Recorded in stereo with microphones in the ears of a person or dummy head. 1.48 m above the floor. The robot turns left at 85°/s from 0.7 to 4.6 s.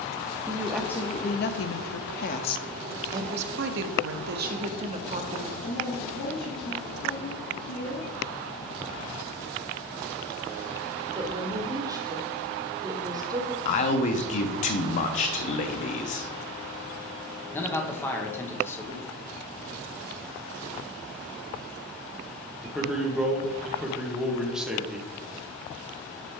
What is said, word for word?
He knew absolutely nothing of her past and was quite ignorant that she had been a pauper. And then what did you tell, tell me here? That when you reached it, it was difficult. I always give too much to ladies. None about the fire attempted to salute. The quicker you go, the quicker you will reach safety.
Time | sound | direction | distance
0.5 | a woman speaking | 175° right | 0.6 m
5.6 | a woman speaking | 75° left (ahead or behind) | 3 m
11.2 | a woman speaking | 15° right (ahead or behind) | 0.7 m
13.7 | a man speaking | 45° left (ahead or behind) | 0.7 m
17.5 | a man speaking | 10° left (ahead or behind) | 1.3 m
22.6 | a man speaking | 5° right (ahead or behind) | 1.1 m